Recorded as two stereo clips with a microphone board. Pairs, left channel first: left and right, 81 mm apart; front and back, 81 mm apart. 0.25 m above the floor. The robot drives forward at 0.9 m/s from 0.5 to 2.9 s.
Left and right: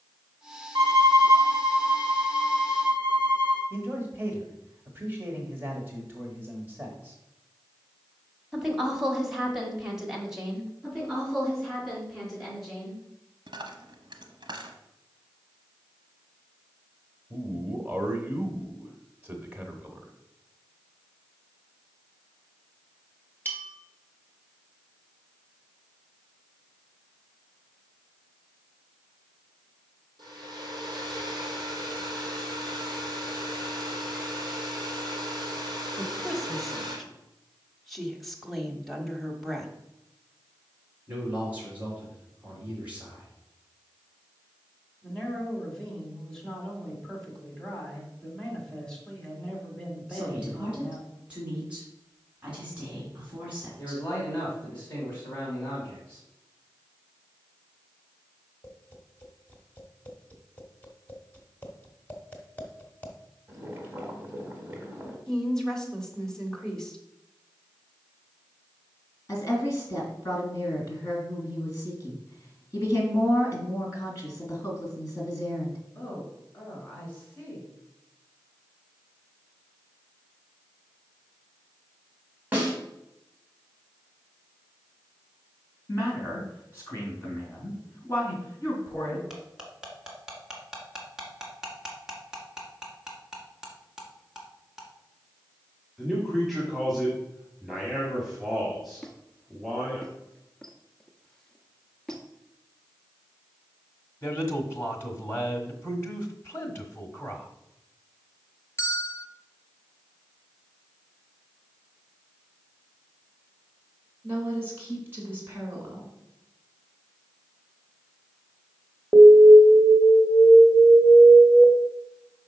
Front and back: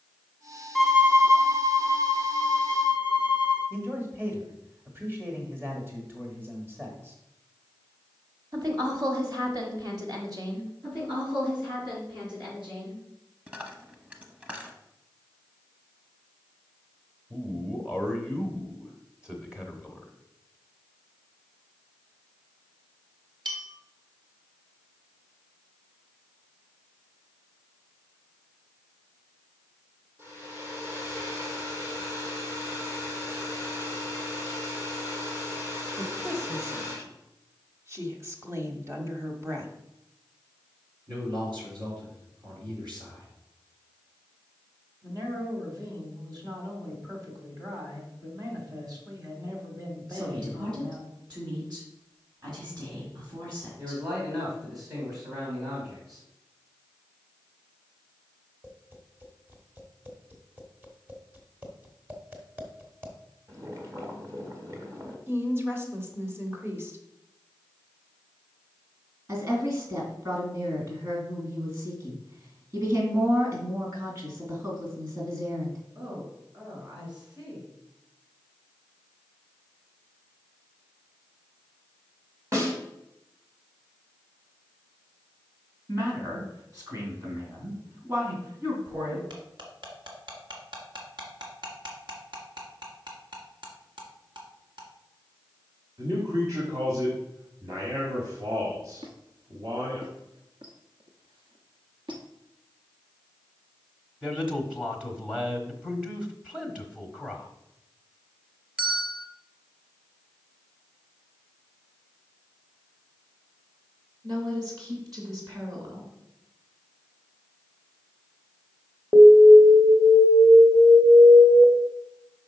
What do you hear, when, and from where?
0.8 s a violin: 85° right, 0.7 m; by 3.6 s 165° right, 2 m
3.7 s a man speaking: 135° right, 1.5 m
8.5 s a woman speaking: 170° right, 1.6 m
10.8 s a woman speaking: straight behind, 4 m
13.5 s a dropped coin: 105° right, 0.9 m
17.3 s a man speaking: 120° right, 0.9 m
23.4 s a bell: 155° left, 1.5 m
30.2 s a hair dryer: 120° right, 3.5 m
36.0 s a woman speaking: 175° right, 1.1 m
41.1 s a man speaking: 160° right, 3.5 m
45.0 s a man speaking: 170° left, 2.5 m
50.1 s a woman speaking: 160° right, 2.5 m
53.8 s a man speaking: 150° left, 1.7 m
58.6 s tapping: 135° left, 1.3 m
63.5 s boiling: 150° right, 1.5 m
65.3 s a woman speaking: 165° left, 1.5 m
69.3 s a woman speaking: 140° left, 3 m
76.0 s a woman speaking: 155° left, 3.5 m
82.5 s a snare drum: 150° right, 1.7 m
85.9 s a man speaking: 145° left, 3 m
89.3 s cutlery clinking: 170° right, 1.6 m
96.0 s a man speaking: 175° right, 1.4 m
99.0 s a squeak: 170° left, 1.2 m
104.2 s a man speaking: 115° left, 1.1 m
108.8 s a bell: 110° left, 0.8 m
114.2 s a woman speaking: 150° right, 2.5 m
119.1 s an alarm: 150° right, 0.8 m